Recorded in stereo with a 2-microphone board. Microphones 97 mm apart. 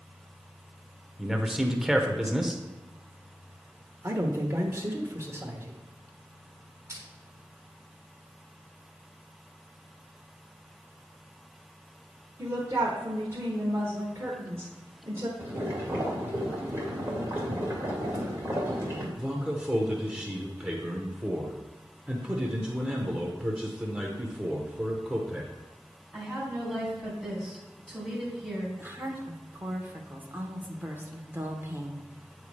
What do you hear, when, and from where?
1.2 s a man speaking: 5° right (ahead or behind), 0.9 m
4.0 s a man speaking: 30° right (ahead or behind), 0.9 m
6.9 s crushing: 30° right (ahead or behind), 1.6 m
12.4 s a woman speaking: 30° right (ahead or behind), 1.2 m
15.4 s boiling: 25° right (ahead or behind), 2.0 m
19.2 s a man speaking: 10° right (ahead or behind), 0.8 m
26.1 s a woman speaking: centre (ahead or behind), 2 m
28.8 s a woman speaking: 20° right (ahead or behind), 0.7 m